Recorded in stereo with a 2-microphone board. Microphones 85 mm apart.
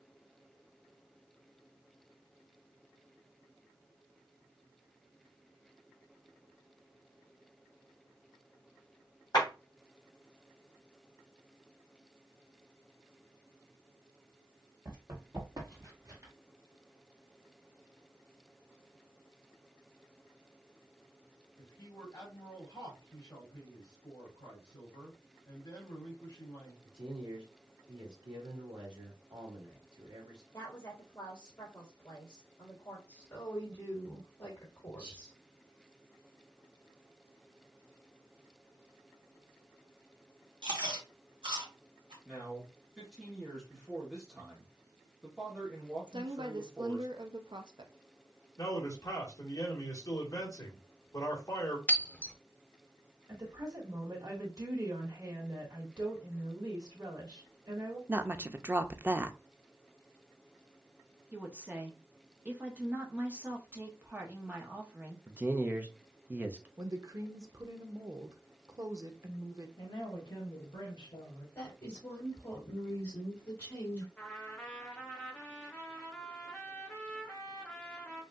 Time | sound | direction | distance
9.3 | a clap | 55° left (ahead or behind) | 3 m
14.8 | running footsteps | 55° right (ahead or behind) | 2.5 m
21.6 | a man speaking | 45° left (ahead or behind) | 3.5 m
26.8 | a man speaking | 75° right (ahead or behind) | 1.8 m
30.5 | a woman speaking | 35° left (ahead or behind) | 1.8 m
33.1 | a woman speaking | 30° left (ahead or behind) | 3.5 m
35.0 | whispering | 30° left (ahead or behind) | 3.5 m
40.6 | chewing | 70° right (ahead or behind) | 1.7 m
42.2 | a man speaking | 5° right (ahead or behind) | 1.3 m
46.1 | a woman speaking | 65° right (ahead or behind) | 0.7 m
48.6 | a man speaking | 35° left (ahead or behind) | 2 m
51.9 | breaking glass | 15° left (ahead or behind) | 0.5 m
53.3 | a woman speaking | 55° right (ahead or behind) | 1.6 m
58.1 | a woman speaking | 25° right (ahead or behind) | 0.5 m
61.3 | a woman speaking | 20° right (ahead or behind) | 1.1 m
65.3 | a man speaking | 20° right (ahead or behind) | 0.7 m
66.8 | a woman speaking | 45° right (ahead or behind) | 0.8 m
69.8 | a man speaking | 65° left (ahead or behind) | 2.5 m
71.5 | a woman speaking | 30° left (ahead or behind) | 3.5 m
74.2 | a trumpet | 15° left (ahead or behind) | 1.1 m